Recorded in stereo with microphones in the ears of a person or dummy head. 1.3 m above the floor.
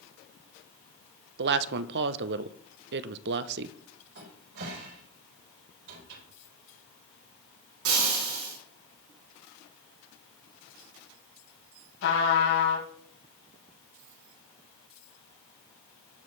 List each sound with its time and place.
1.4 s a woman speaking: 60° right (ahead or behind), 0.7 m
4.2 s a cupboard door: 70° right (ahead or behind), 3.5 m
7.8 s frying: 75° right (ahead or behind), 7.5 m
12.0 s a trumpet: 80° left, 3.5 m